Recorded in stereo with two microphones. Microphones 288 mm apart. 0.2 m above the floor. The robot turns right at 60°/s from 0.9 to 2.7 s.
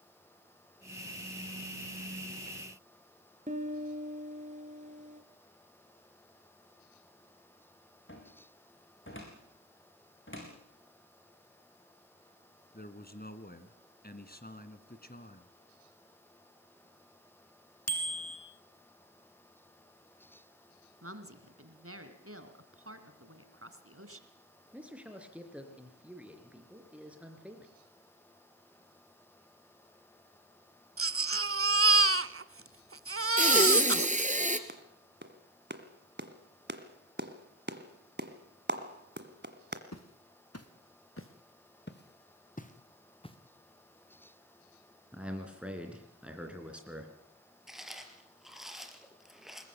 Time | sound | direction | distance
3.5 | a piano | 25° right (ahead or behind) | 3 m
8.1 | a cupboard door | 45° left (ahead or behind) | 5.5 m
12.7 | a man speaking | 35° left (ahead or behind) | 2.0 m
17.9 | a bicycle bell | 60° left (ahead or behind) | 3 m
21.0 | a woman speaking | 50° right (ahead or behind) | 2.5 m
24.7 | a man speaking | 5° right (ahead or behind) | 4 m
31.0 | a baby crying | 50° right (ahead or behind) | 0.8 m
33.4 | breathing | 25° right (ahead or behind) | 1.7 m
34.7 | a clap | 35° right (ahead or behind) | 1.6 m
39.9 | footsteps | 65° left (ahead or behind) | 2.5 m
45.1 | a man speaking | 5° right (ahead or behind) | 3 m
47.7 | chewing | centre (ahead or behind) | 2.5 m